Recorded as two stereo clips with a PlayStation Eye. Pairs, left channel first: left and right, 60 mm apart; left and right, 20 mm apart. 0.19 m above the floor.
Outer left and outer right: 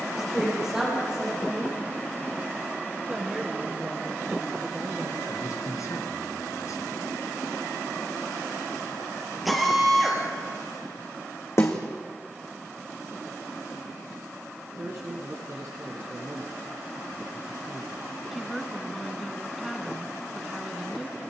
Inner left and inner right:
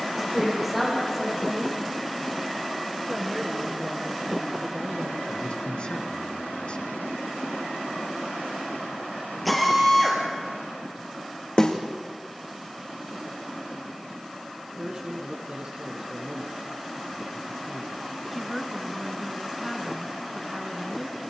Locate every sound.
0.1 s a woman speaking: 5° right (ahead or behind), 9.5 m
3.1 s a woman speaking: 15° right (ahead or behind), 3 m
5.3 s a man speaking: 60° left (ahead or behind), 2 m
9.4 s a drill: centre (ahead or behind), 5.5 m
11.6 s a snare drum: 50° left (ahead or behind), 2.5 m
14.8 s a man speaking: 55° right (ahead or behind), 2 m
18.3 s a woman speaking: centre (ahead or behind), 1.5 m